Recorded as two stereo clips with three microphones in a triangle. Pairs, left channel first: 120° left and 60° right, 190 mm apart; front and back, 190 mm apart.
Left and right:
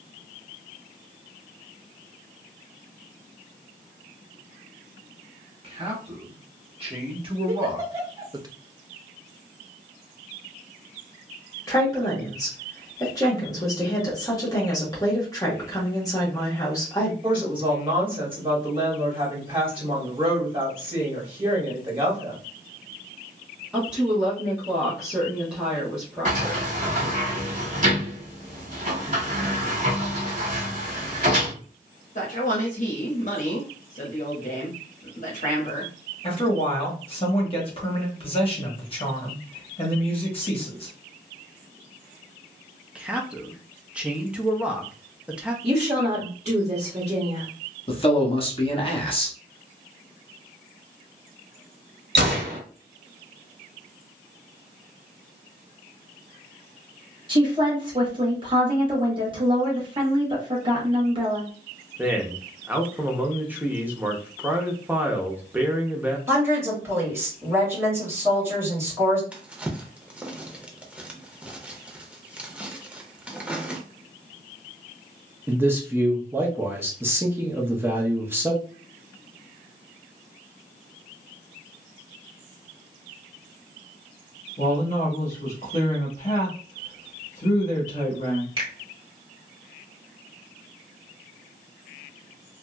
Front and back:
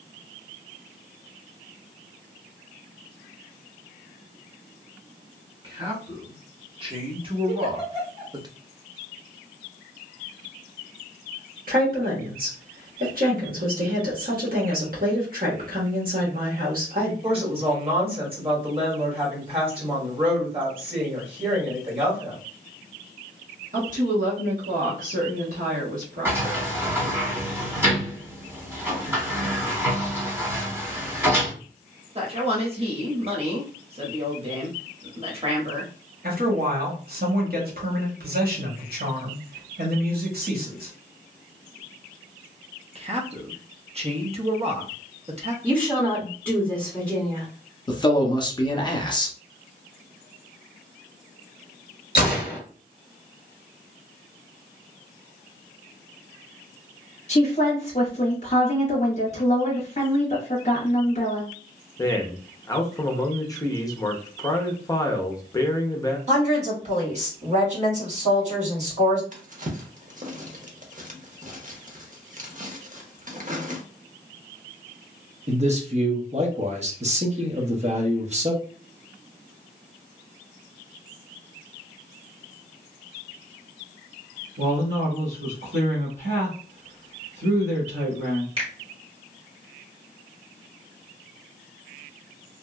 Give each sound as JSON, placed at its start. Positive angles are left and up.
{"t": 5.6, "sound": "a man speaking", "azimuth_deg": -120, "distance_m": 1.9}
{"t": 7.5, "sound": "a giggle", "azimuth_deg": -130, "distance_m": 1.5}
{"t": 11.7, "sound": "a woman speaking", "azimuth_deg": -175, "distance_m": 1.2}
{"t": 17.2, "sound": "a woman speaking", "azimuth_deg": -125, "distance_m": 1.8}
{"t": 23.7, "sound": "a woman speaking", "azimuth_deg": -145, "distance_m": 1.1}
{"t": 26.2, "sound": "a sliding door", "azimuth_deg": -105, "distance_m": 1.2}
{"t": 32.1, "sound": "a man speaking", "azimuth_deg": 135, "distance_m": 0.9}
{"t": 36.2, "sound": "a man speaking", "azimuth_deg": 175, "distance_m": 1.3}
{"t": 43.0, "sound": "a man speaking", "azimuth_deg": -140, "distance_m": 0.8}
{"t": 45.6, "sound": "a woman speaking", "azimuth_deg": -105, "distance_m": 1.2}
{"t": 47.9, "sound": "a man speaking", "azimuth_deg": 65, "distance_m": 0.8}
{"t": 52.1, "sound": "a gunshot", "azimuth_deg": -30, "distance_m": 1.1}
{"t": 57.3, "sound": "a woman speaking", "azimuth_deg": -15, "distance_m": 0.9}
{"t": 62.0, "sound": "a man speaking", "azimuth_deg": 0, "distance_m": 0.6}
{"t": 66.3, "sound": "a woman speaking", "azimuth_deg": -135, "distance_m": 1.9}
{"t": 69.3, "sound": "a drawer", "azimuth_deg": -145, "distance_m": 0.6}
{"t": 75.5, "sound": "a man speaking", "azimuth_deg": -135, "distance_m": 0.8}
{"t": 84.6, "sound": "a man speaking", "azimuth_deg": 170, "distance_m": 1.3}
{"t": 88.6, "sound": "a finger snap", "azimuth_deg": -125, "distance_m": 1.7}